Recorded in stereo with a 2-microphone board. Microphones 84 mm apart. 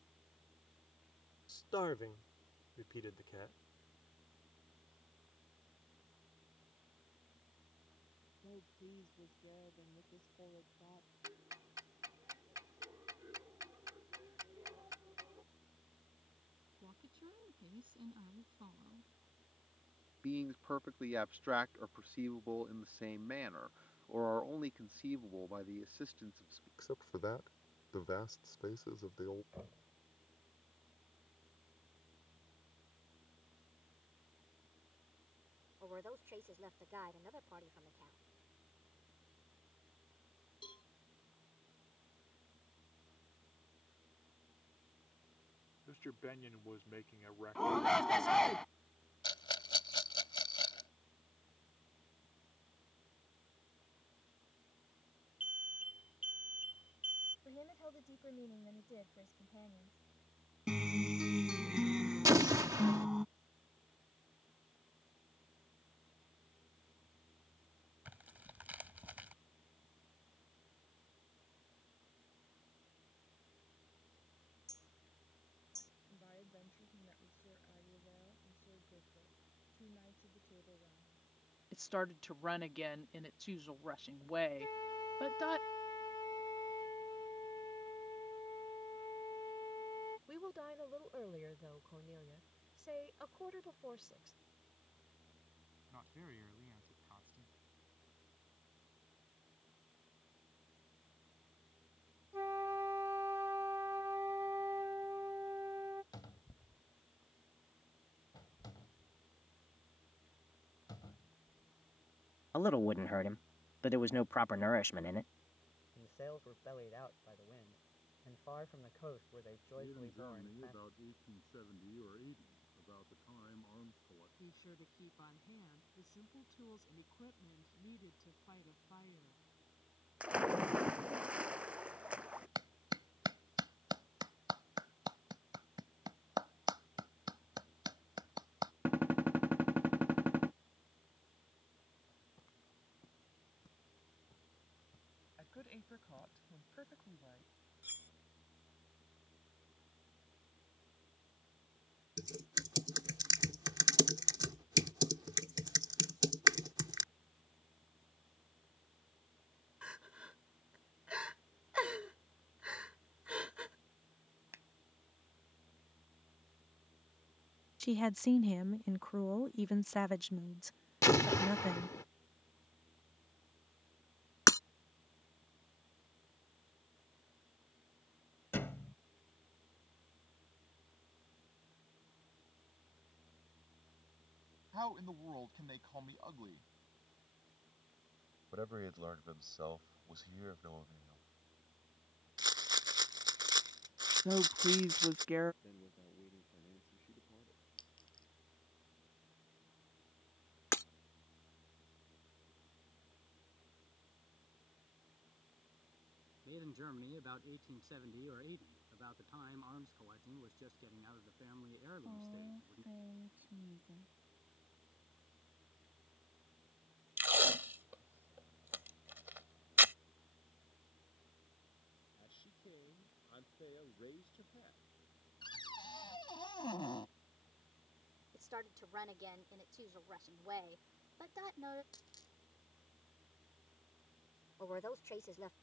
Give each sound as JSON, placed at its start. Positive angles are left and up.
{"t": 1.5, "sound": "a man speaking", "side_deg": 60}
{"t": 8.4, "sound": "a woman speaking", "side_deg": 60}
{"t": 11.2, "sound": "ticking", "side_deg": -40}
{"t": 16.8, "sound": "a woman speaking", "side_deg": -80}
{"t": 20.2, "sound": "a man speaking", "side_deg": -20}
{"t": 26.8, "sound": "a man speaking", "side_deg": 55}
{"t": 29.5, "sound": "knocking", "side_deg": -20}
{"t": 35.8, "sound": "a woman speaking", "side_deg": -30}
{"t": 40.6, "sound": "a cowbell", "side_deg": 80}
{"t": 45.9, "sound": "a man speaking", "side_deg": 30}
{"t": 47.5, "sound": "a shout", "side_deg": 5}
{"t": 49.2, "sound": "a rattle", "side_deg": 70}
{"t": 55.4, "sound": "an alarm", "side_deg": -15}
{"t": 57.5, "sound": "a woman speaking", "side_deg": 40}
{"t": 60.7, "sound": "a guitar", "side_deg": -10}
{"t": 62.2, "sound": "an explosion", "side_deg": -40}
{"t": 68.0, "sound": "tearing paper", "side_deg": -20}
{"t": 74.7, "sound": "hammering", "side_deg": 45}
{"t": 76.1, "sound": "a woman speaking", "side_deg": 25}
{"t": 81.7, "sound": "a woman speaking", "side_deg": 0}
{"t": 84.6, "sound": "a flute", "side_deg": 50}
{"t": 90.3, "sound": "a woman speaking", "side_deg": -5}
{"t": 95.9, "sound": "a man speaking", "side_deg": -20}
{"t": 102.3, "sound": "a flute", "side_deg": -30}
{"t": 106.1, "sound": "a cupboard door", "side_deg": 50}
{"t": 112.5, "sound": "a man speaking", "side_deg": 30}
{"t": 116.0, "sound": "a man speaking", "side_deg": 35}
{"t": 119.8, "sound": "a man speaking", "side_deg": 50}
{"t": 124.4, "sound": "a woman speaking", "side_deg": 50}
{"t": 130.2, "sound": "a splash", "side_deg": -15}
{"t": 132.6, "sound": "a clap", "side_deg": -55}
{"t": 138.8, "sound": "a gunshot", "side_deg": -20}
{"t": 142.0, "sound": "footsteps", "side_deg": 50}
{"t": 145.4, "sound": "a woman speaking", "side_deg": 15}
{"t": 147.8, "sound": "cutlery clinking", "side_deg": -20}
{"t": 152.2, "sound": "typing on a keyboard", "side_deg": -50}
{"t": 159.8, "sound": "crying", "side_deg": -15}
{"t": 164.5, "sound": "a finger snap", "side_deg": -30}
{"t": 167.8, "sound": "a woman speaking", "side_deg": 0}
{"t": 171.0, "sound": "an explosion", "side_deg": 40}
{"t": 174.5, "sound": "breaking glass", "side_deg": 40}
{"t": 178.5, "sound": "a thud", "side_deg": 25}
{"t": 184.7, "sound": "a man speaking", "side_deg": -60}
{"t": 188.5, "sound": "a man speaking", "side_deg": -60}
{"t": 192.4, "sound": "a rattle", "side_deg": -55}
{"t": 194.2, "sound": "a woman speaking", "side_deg": -20}
{"t": 195.6, "sound": "a man speaking", "side_deg": 25}
{"t": 197.8, "sound": "a clink", "side_deg": 75}
{"t": 200.7, "sound": "breaking glass", "side_deg": 30}
{"t": 206.4, "sound": "a man speaking", "side_deg": -50}
{"t": 211.8, "sound": "a woman speaking", "side_deg": -20}
{"t": 217.2, "sound": "tape being pulled", "side_deg": -25}
{"t": 222.2, "sound": "a man speaking", "side_deg": 85}
{"t": 225.4, "sound": "a cupboard door", "side_deg": 70}
{"t": 228.3, "sound": "a woman speaking", "side_deg": -45}
{"t": 231.9, "sound": "a dropped coin", "side_deg": 50}
{"t": 234.6, "sound": "a woman speaking", "side_deg": 35}